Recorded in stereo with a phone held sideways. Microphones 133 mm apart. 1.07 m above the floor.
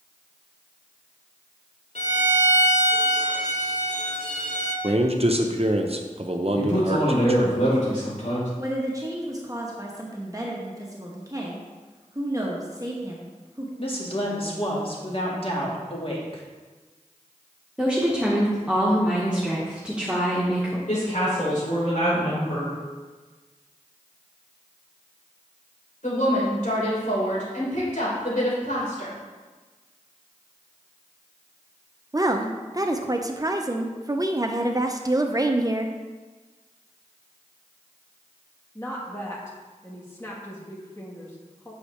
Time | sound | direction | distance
1.9 | a violin | 60° left (ahead or behind) | 1.2 m
4.8 | a man speaking | 50° right (ahead or behind) | 0.8 m
6.5 | a man speaking | 65° left (ahead or behind) | 3.5 m
8.6 | a woman speaking | 25° right (ahead or behind) | 1.1 m
13.8 | a woman speaking | 45° left (ahead or behind) | 1.8 m
17.8 | a woman speaking | 5° right (ahead or behind) | 1.2 m
20.9 | a woman speaking | 65° left (ahead or behind) | 4 m
26.0 | a woman speaking | 70° left (ahead or behind) | 3 m
32.1 | a woman speaking | 25° right (ahead or behind) | 0.6 m
38.8 | a woman speaking | 20° left (ahead or behind) | 1.4 m